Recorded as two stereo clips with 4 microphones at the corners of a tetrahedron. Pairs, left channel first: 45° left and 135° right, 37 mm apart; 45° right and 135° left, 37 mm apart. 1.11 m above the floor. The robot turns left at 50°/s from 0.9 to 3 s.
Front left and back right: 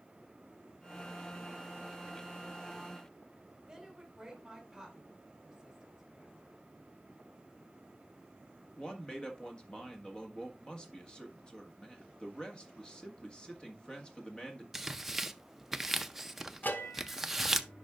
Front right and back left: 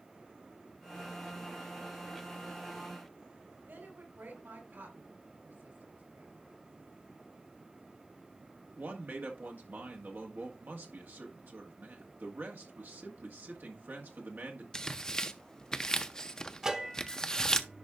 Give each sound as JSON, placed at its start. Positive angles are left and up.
{"t": 3.7, "sound": "a woman speaking", "azimuth_deg": 145, "distance_m": 4.0}
{"t": 8.8, "sound": "a man speaking", "azimuth_deg": 110, "distance_m": 1.7}
{"t": 14.7, "sound": "tearing paper", "azimuth_deg": -60, "distance_m": 0.5}
{"t": 16.6, "sound": "a bell", "azimuth_deg": 60, "distance_m": 0.6}